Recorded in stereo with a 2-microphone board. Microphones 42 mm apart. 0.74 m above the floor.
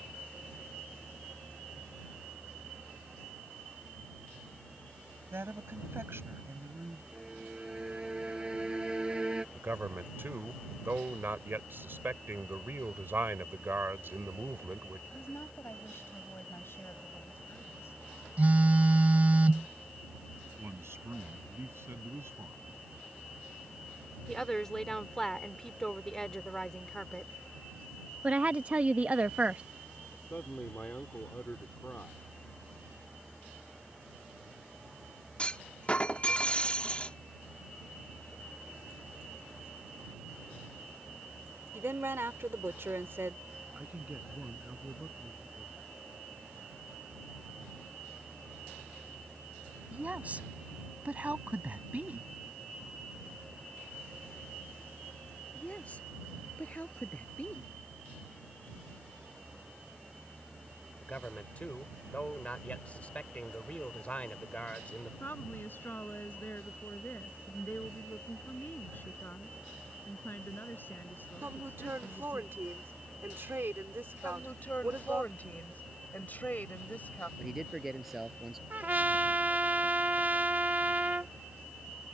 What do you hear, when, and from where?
5.3 s a woman speaking: 75° right (ahead or behind)
7.1 s a violin: 25° right (ahead or behind)
9.6 s a man speaking: 60° right (ahead or behind)
15.1 s a woman speaking: 75° left (ahead or behind)
18.4 s a phone buzzing: 40° right (ahead or behind)
20.6 s a man speaking: 85° right
24.3 s a woman speaking: 10° left (ahead or behind)
28.2 s a woman speaking: 35° right (ahead or behind)
30.3 s a man speaking: 50° left (ahead or behind)
35.4 s a clunk: 30° left (ahead or behind)
41.7 s a woman speaking: 70° right (ahead or behind)
43.7 s a man speaking: 25° right (ahead or behind)
49.9 s a woman speaking: 40° right (ahead or behind)
55.5 s a woman speaking: 35° left (ahead or behind)
61.0 s a man speaking: 40° left (ahead or behind)
65.2 s a woman speaking: 55° left (ahead or behind)
71.4 s a woman speaking: 65° right (ahead or behind)
74.2 s a woman speaking: 45° left (ahead or behind)
77.4 s a man speaking: 5° right (ahead or behind)
78.7 s a trumpet: 50° right (ahead or behind)